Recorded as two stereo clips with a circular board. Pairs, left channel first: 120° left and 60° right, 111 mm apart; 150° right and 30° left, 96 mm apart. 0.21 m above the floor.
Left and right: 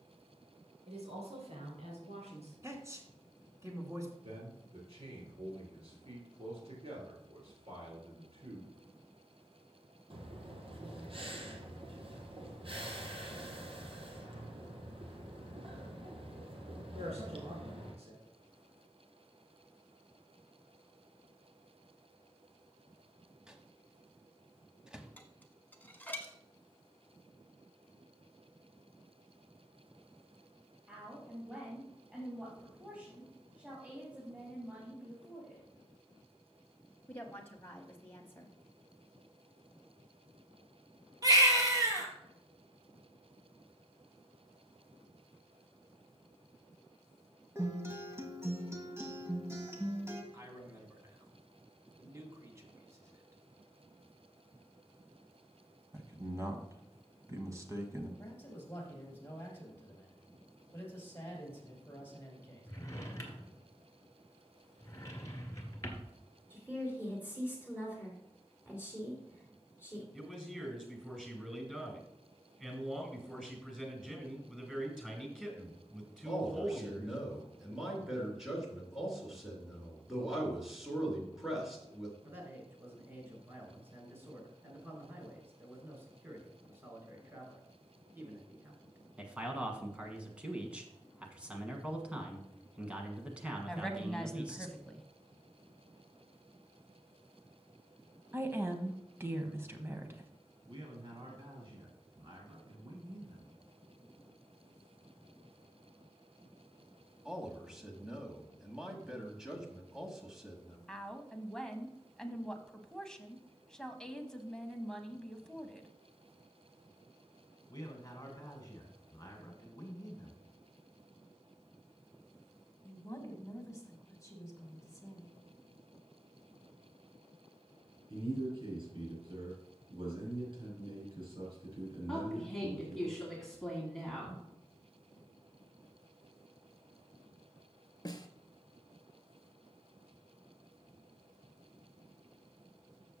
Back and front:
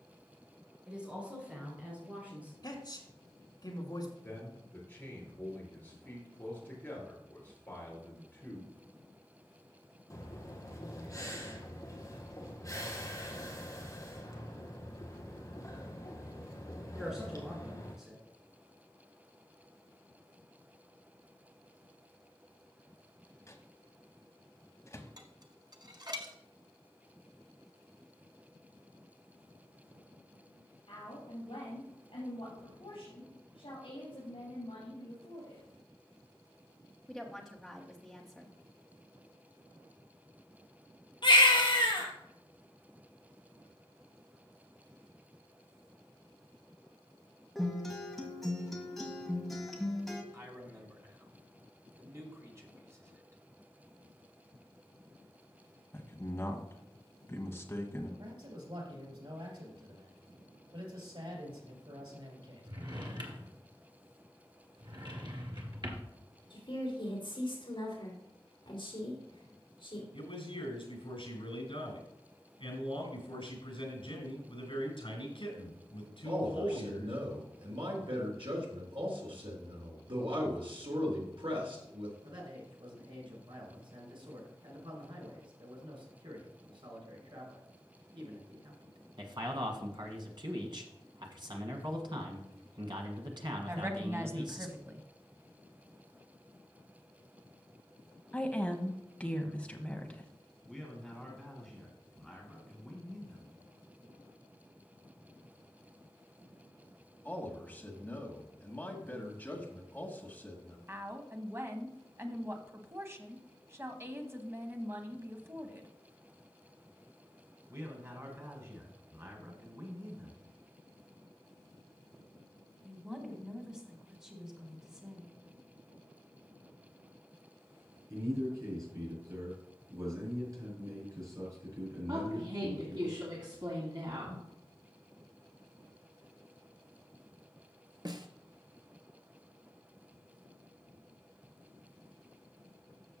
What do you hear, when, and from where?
0.9 s a woman speaking: 50° right, 4 m; by 2.5 s 45° right, 5.5 m
2.6 s a man speaking: 115° right, 2.5 m
4.2 s a man speaking: 80° right, 3.5 m
10.1 s breathing: 95° right, 1.6 m
16.9 s a man speaking: 55° right, 2 m
23.5 s a microwave: 135° right, 0.8 m
25.2 s dishes clattering: 50° left, 1.1 m
30.9 s a woman speaking: 135° right, 4 m
37.1 s a woman speaking: 115° left, 1.0 m
41.2 s a baby crying: 115° right, 2 m
47.5 s a guitar: 65° right, 1.4 m
50.3 s a man speaking: 15° right, 2.0 m
55.9 s a man speaking: 100° right, 1.4 m
58.2 s a man speaking: 50° left, 4 m
62.7 s a drawer: 60° left, 1.8 m
66.5 s a woman speaking: 135° right, 3 m
70.1 s a man speaking: 145° right, 3.5 m
76.2 s a man speaking: 30° left, 3 m
82.2 s a man speaking: 10° left, 4 m
89.2 s a man speaking: 20° left, 1.5 m
93.7 s a woman speaking: 40° left, 1.1 m
98.3 s a woman speaking: 90° right, 1.0 m
100.7 s a man speaking: 65° right, 1.9 m
107.2 s a man speaking: 135° right, 1.5 m
110.9 s a woman speaking: 45° left, 1.0 m
117.7 s a man speaking: 80° left, 1.6 m
122.8 s a woman speaking: 105° left, 1.5 m
128.1 s a man speaking: 20° right, 5 m
132.1 s a woman speaking: 35° left, 2 m
138.1 s a snare drum: 70° left, 0.8 m